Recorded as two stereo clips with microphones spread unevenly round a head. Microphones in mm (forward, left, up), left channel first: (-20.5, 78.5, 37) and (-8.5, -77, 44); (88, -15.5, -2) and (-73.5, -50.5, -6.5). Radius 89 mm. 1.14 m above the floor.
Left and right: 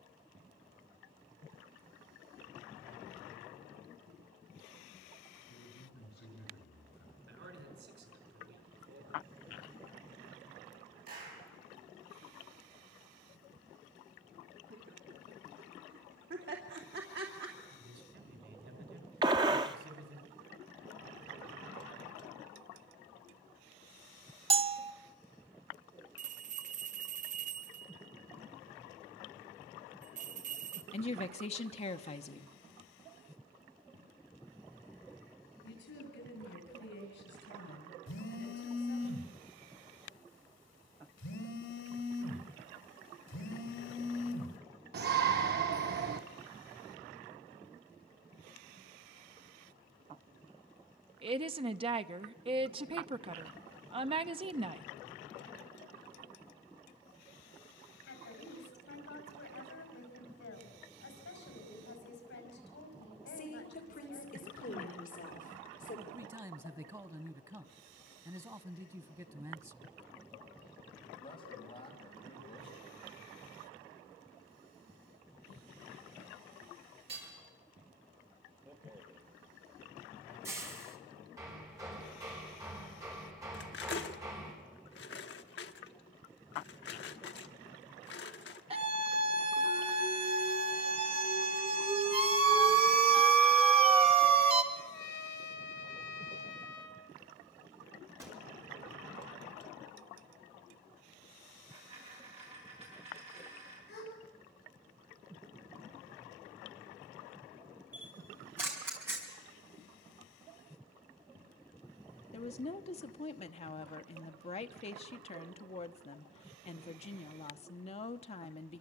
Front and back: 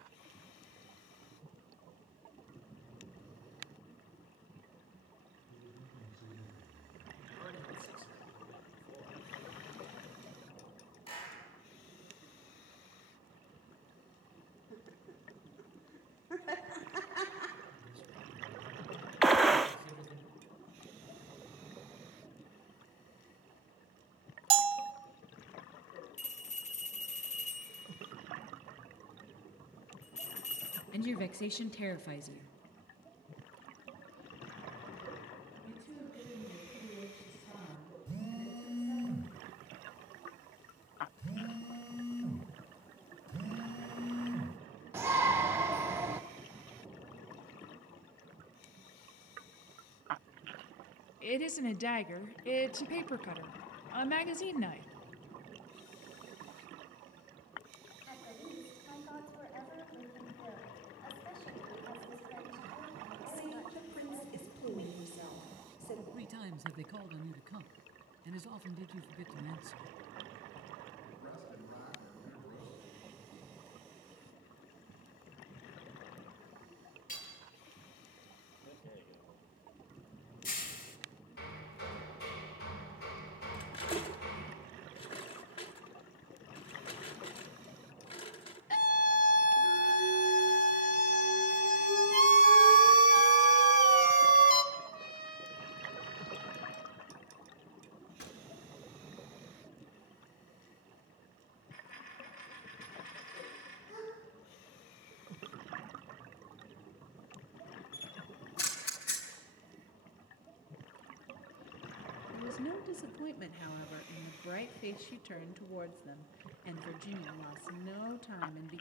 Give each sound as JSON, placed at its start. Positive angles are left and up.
{"t": 5.5, "sound": "a man speaking", "azimuth_deg": 80, "distance_m": 4.0}
{"t": 7.3, "sound": "a man speaking", "azimuth_deg": -90, "distance_m": 5.5}
{"t": 11.1, "sound": "a clap", "azimuth_deg": -45, "distance_m": 9.5}
{"t": 14.7, "sound": "laughter", "azimuth_deg": -60, "distance_m": 2.5}
{"t": 17.7, "sound": "a man speaking", "azimuth_deg": -85, "distance_m": 5.5}
{"t": 19.2, "sound": "a gunshot", "azimuth_deg": -75, "distance_m": 0.6}
{"t": 24.5, "sound": "a bell", "azimuth_deg": -125, "distance_m": 0.8}
{"t": 26.2, "sound": "a bell", "azimuth_deg": -40, "distance_m": 1.0}
{"t": 30.9, "sound": "a woman speaking", "azimuth_deg": 50, "distance_m": 1.0}
{"t": 35.6, "sound": "a woman speaking", "azimuth_deg": 90, "distance_m": 9.0}
{"t": 38.1, "sound": "a phone buzzing", "azimuth_deg": 85, "distance_m": 2.0}
{"t": 44.9, "sound": "a shout", "azimuth_deg": -95, "distance_m": 0.9}
{"t": 51.2, "sound": "a woman speaking", "azimuth_deg": -30, "distance_m": 0.8}
{"t": 58.1, "sound": "a woman speaking", "azimuth_deg": 80, "distance_m": 5.5}
{"t": 63.3, "sound": "a woman speaking", "azimuth_deg": 55, "distance_m": 5.0}
{"t": 66.1, "sound": "a man speaking", "azimuth_deg": -145, "distance_m": 0.9}
{"t": 71.0, "sound": "a man speaking", "azimuth_deg": 35, "distance_m": 5.5}
{"t": 77.1, "sound": "hammering", "azimuth_deg": -30, "distance_m": 8.0}
{"t": 78.7, "sound": "a rattle", "azimuth_deg": -15, "distance_m": 1.6}
{"t": 81.4, "sound": "hammering", "azimuth_deg": -15, "distance_m": 5.0}
{"t": 83.5, "sound": "cutlery clinking", "azimuth_deg": 70, "distance_m": 1.0}
{"t": 88.7, "sound": "a scream", "azimuth_deg": -30, "distance_m": 2.5}
{"t": 94.7, "sound": "a trumpet", "azimuth_deg": 75, "distance_m": 3.0}
{"t": 98.2, "sound": "a pop", "azimuth_deg": -10, "distance_m": 4.5}
{"t": 101.5, "sound": "a dropped coin", "azimuth_deg": -30, "distance_m": 9.5}
{"t": 103.9, "sound": "a gasp", "azimuth_deg": 70, "distance_m": 8.0}
{"t": 107.9, "sound": "a camera shutter", "azimuth_deg": -10, "distance_m": 4.5}
{"t": 112.3, "sound": "a woman speaking", "azimuth_deg": 50, "distance_m": 0.9}